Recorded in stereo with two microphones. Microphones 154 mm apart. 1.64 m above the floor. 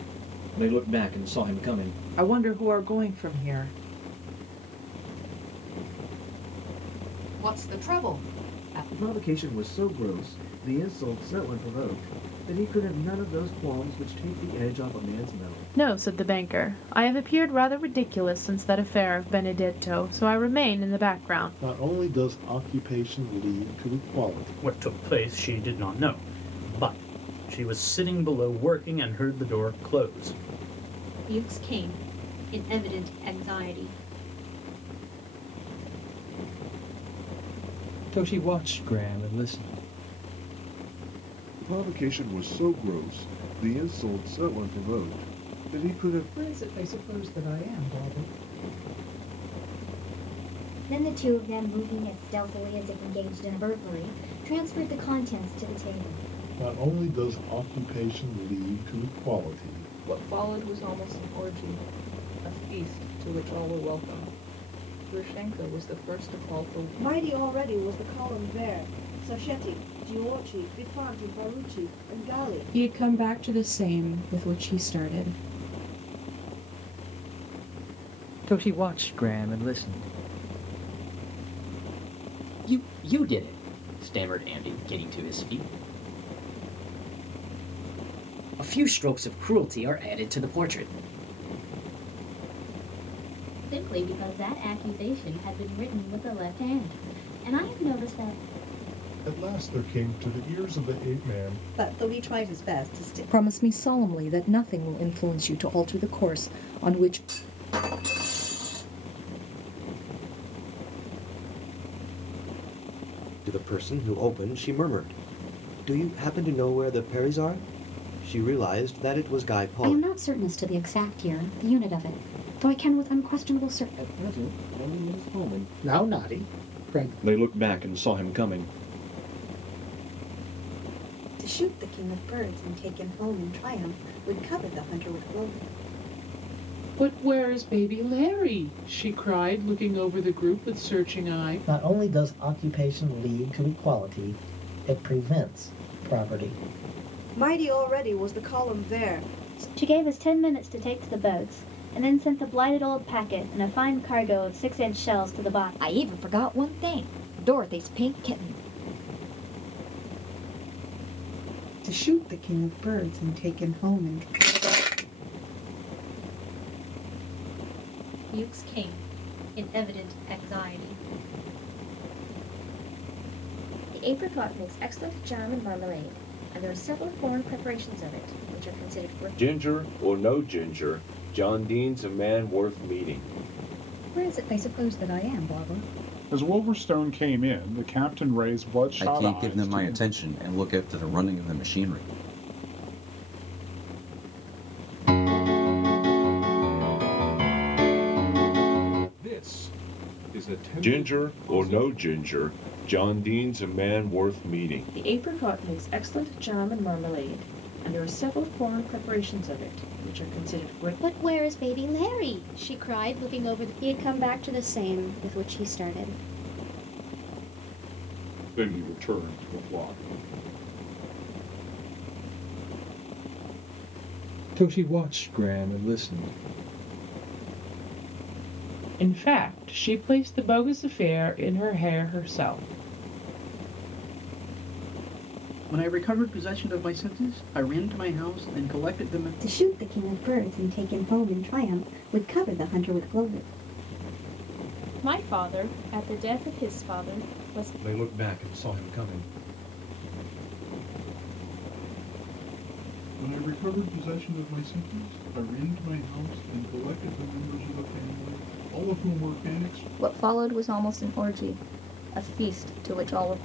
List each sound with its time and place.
0.6 s a man speaking: 65° right (ahead or behind), 1.9 m
2.2 s a woman speaking: 85° right, 0.8 m
7.4 s a woman speaking: 85° right, 3 m
8.9 s a man speaking: 85° left, 1.6 m
15.8 s a woman speaking: 10° left (ahead or behind), 0.6 m
21.6 s a man speaking: 55° right (ahead or behind), 1.0 m
24.6 s a man speaking: 15° left (ahead or behind), 1.1 m
31.3 s a woman speaking: 60° right (ahead or behind), 1.3 m
38.1 s a man speaking: 50° left (ahead or behind), 0.8 m
41.6 s a man speaking: 65° right (ahead or behind), 0.6 m
46.4 s a woman speaking: 80° right, 3 m
50.9 s a woman speaking: 65° left (ahead or behind), 1.3 m
56.6 s a man speaking: 60° right (ahead or behind), 1.5 m
60.1 s a woman speaking: 75° right (ahead or behind), 2.0 m
67.0 s a woman speaking: 75° right (ahead or behind), 2.5 m
72.7 s a woman speaking: 55° right (ahead or behind), 1.4 m
78.5 s a man speaking: 10° left (ahead or behind), 0.5 m
82.7 s a man speaking: 30° left (ahead or behind), 0.8 m
88.6 s a man speaking: 90° right, 0.9 m
93.7 s a woman speaking: 65° left (ahead or behind), 1.7 m
99.2 s a man speaking: 80° right, 3 m
101.8 s a woman speaking: 70° right (ahead or behind), 1.6 m
103.3 s a woman speaking: 65° left (ahead or behind), 0.5 m
107.3 s a clunk: 30° right (ahead or behind), 0.8 m
113.5 s a man speaking: 45° left (ahead or behind), 0.7 m
119.8 s a woman speaking: 55° left (ahead or behind), 1.0 m
124.0 s a man speaking: 65° right (ahead or behind), 2.0 m
125.8 s a man speaking: 85° right, 2 m
127.2 s a man speaking: 55° right (ahead or behind), 0.7 m
131.4 s a woman speaking: 80° right, 2.5 m
137.0 s a woman speaking: 80° right, 1.9 m
141.7 s a man speaking: 65° right (ahead or behind), 1.6 m
147.3 s a woman speaking: 65° left (ahead or behind), 0.9 m
149.8 s a woman speaking: 45° left (ahead or behind), 1.2 m
155.8 s a woman speaking: 35° right (ahead or behind), 0.7 m
161.8 s a woman speaking: 75° right (ahead or behind), 2 m
164.3 s crushing: 30° right (ahead or behind), 0.9 m
168.3 s a woman speaking: 80° right, 2 m
173.9 s a woman speaking: 85° right, 1.4 m
179.4 s a man speaking: 50° left (ahead or behind), 1.5 m
184.2 s a woman speaking: 75° left (ahead or behind), 1.1 m
186.3 s a man speaking: 45° right (ahead or behind), 0.7 m
189.0 s a man speaking: 25° right (ahead or behind), 0.8 m
195.1 s a piano: 65° right (ahead or behind), 3 m
199.2 s a man speaking: 65° right (ahead or behind), 1.5 m
200.8 s a man speaking: 55° left (ahead or behind), 0.8 m
204.9 s a woman speaking: 50° left (ahead or behind), 1.1 m
211.0 s a woman speaking: 45° left (ahead or behind), 0.9 m
213.8 s a woman speaking: 55° right (ahead or behind), 0.9 m
218.6 s a man speaking: 85° right, 2.0 m
224.6 s a man speaking: 55° right (ahead or behind), 1.6 m
229.0 s a woman speaking: 50° left (ahead or behind), 0.6 m
235.7 s a man speaking: 10° left (ahead or behind), 0.8 m
239.4 s a woman speaking: 80° right, 2.5 m
245.0 s a woman speaking: 35° right (ahead or behind), 0.8 m
247.8 s a man speaking: 80° right, 3 m
253.2 s a man speaking: 75° right (ahead or behind), 2.5 m
260.0 s a woman speaking: 25° right (ahead or behind), 0.8 m